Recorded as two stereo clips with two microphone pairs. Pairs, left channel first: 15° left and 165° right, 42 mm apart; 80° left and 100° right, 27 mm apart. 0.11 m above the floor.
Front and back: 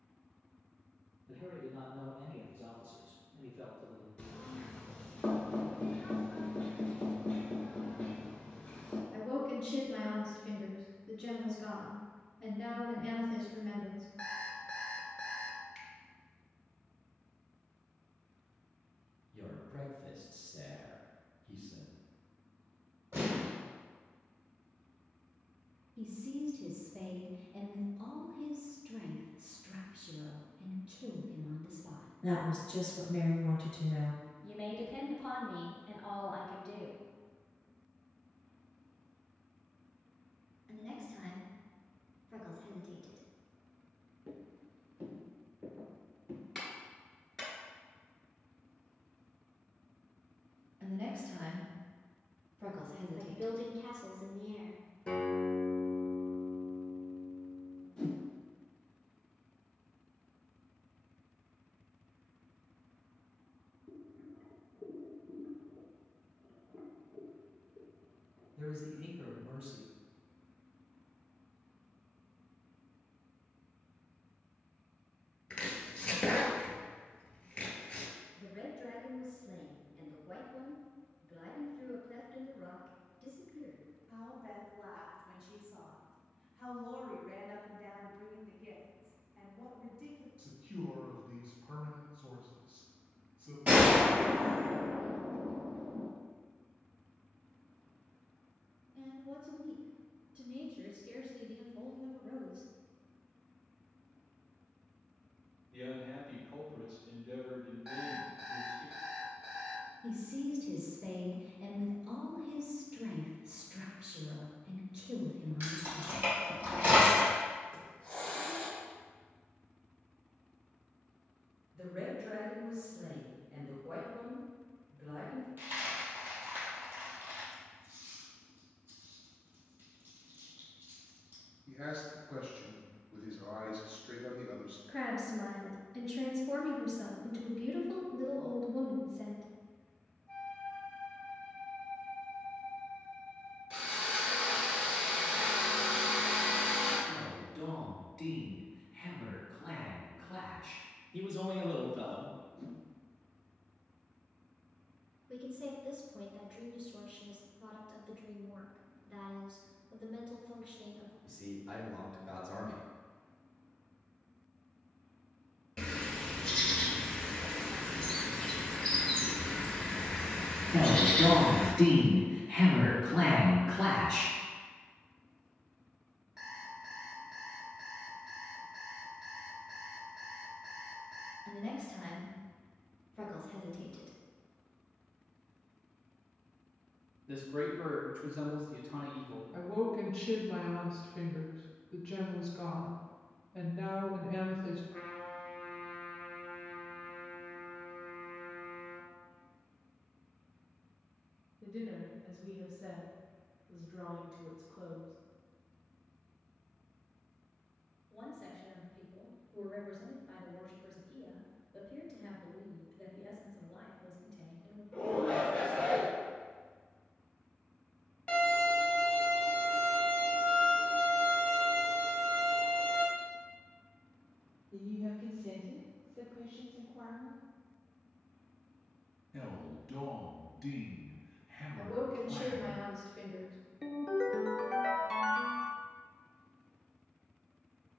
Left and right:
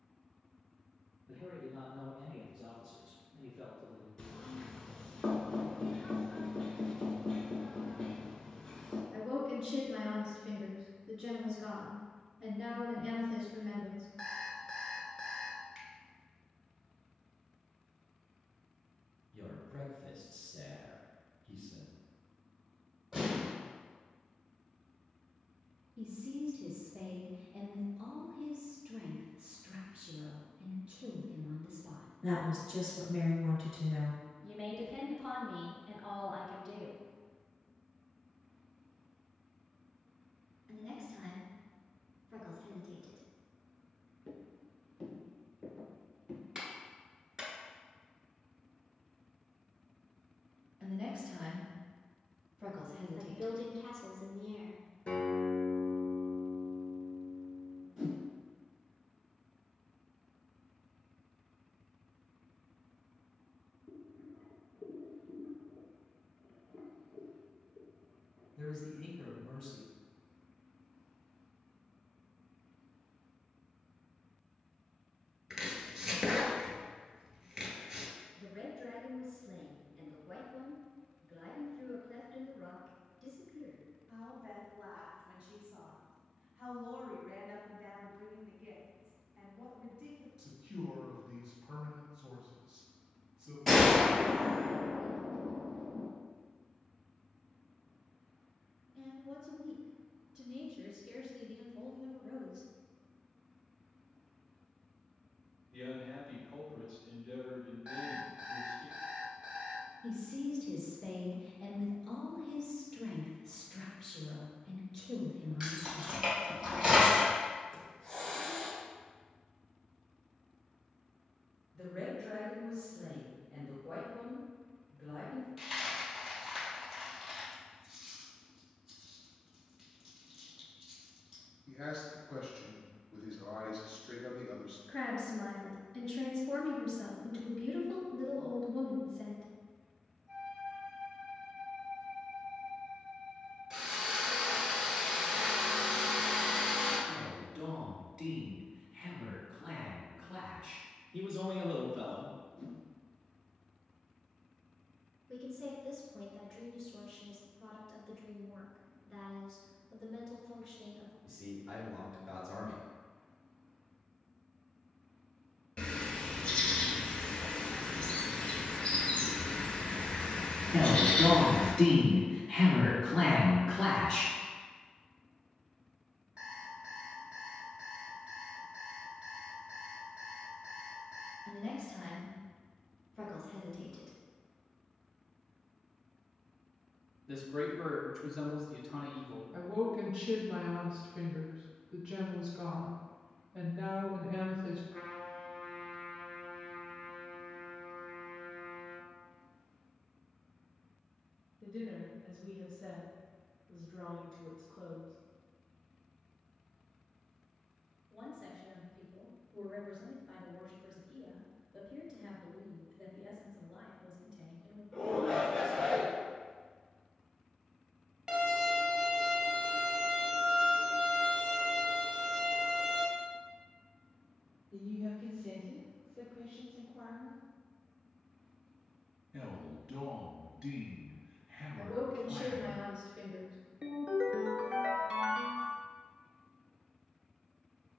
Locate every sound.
1.3 s a man speaking: 115° right, 1.4 m; by 4.1 s 155° left, 3.5 m
4.2 s knocking: 45° left, 0.8 m
9.1 s a woman speaking: 40° right, 1.5 m
14.2 s an alarm clock: 45° left, 0.5 m
15.8 s a finger snap: 105° right, 1.0 m
19.3 s a man speaking: 40° left, 1.2 m
23.1 s an explosion: straight behind, 1.9 m
26.0 s a woman speaking: 120° right, 1.4 m
32.2 s a woman speaking: 25° right, 1.3 m
34.4 s a woman speaking: 35° right, 1.1 m
40.7 s a woman speaking: 80° right, 1.3 m
44.3 s footsteps: 140° left, 1.7 m; by 46.5 s 175° left, 3 m
46.5 s a clap: 65° right, 0.9 m
50.8 s a woman speaking: 165° right, 1.7 m
53.1 s a woman speaking: 120° left, 1.6 m
55.1 s a guitar: 75° left, 0.7 m
58.0 s a whoosh: 40° right, 1.1 m
63.9 s boiling: 130° left, 1.4 m
68.6 s a man speaking: 150° left, 1.8 m
75.5 s chopping: 30° right, 0.7 m
78.3 s a woman speaking: 5° right, 1.7 m
84.1 s a woman speaking: 95° right, 1.3 m
90.4 s a man speaking: 140° right, 1.5 m
93.7 s a gunshot: 165° left, 1.1 m
98.9 s a woman speaking: 145° right, 1.8 m
105.7 s a man speaking: 115° right, 1.7 m
107.8 s an alarm clock: 95° right, 0.9 m
110.0 s a woman speaking: 150° left, 1.4 m
115.6 s keys jangling: 165° right, 1.7 m
117.6 s a hiss: 35° left, 1.4 m
121.8 s a woman speaking: 145° left, 1.5 m
125.6 s a dropped coin: 175° left, 1.1 m
131.7 s a man speaking: 175° right, 1.3 m
134.9 s a woman speaking: 105° left, 1.3 m
140.3 s a flute: 40° right, 1.2 m
143.7 s sawing: 150° right, 1.9 m
147.1 s a man speaking: 80° right, 1.9 m
151.1 s a man speaking: 105° right, 1.1 m
152.6 s a whoosh: 105° left, 0.6 m
155.3 s a woman speaking: 165° left, 1.7 m
161.2 s a man speaking: 135° right, 1.8 m
165.8 s a bird: 85° left, 0.8 m
170.7 s a man speaking: 115° left, 1.9 m
176.4 s an alarm clock: 95° right, 0.9 m
181.4 s a woman speaking: 35° left, 1.5 m
187.3 s a man speaking: 175° left, 1.4 m
189.5 s a woman speaking: 70° right, 1.4 m
194.9 s a trumpet: 45° left, 0.6 m
201.6 s a woman speaking: 155° left, 1.1 m
208.1 s a woman speaking: 65° right, 1.4 m
214.9 s a shout: 10° left, 1.2 m
218.3 s a violin: 35° right, 0.9 m
224.7 s a woman speaking: 170° left, 1.9 m
229.3 s a man speaking: 70° right, 1.7 m
231.8 s a woman speaking: 70° right, 1.3 m
233.8 s a ringtone: 90° right, 0.5 m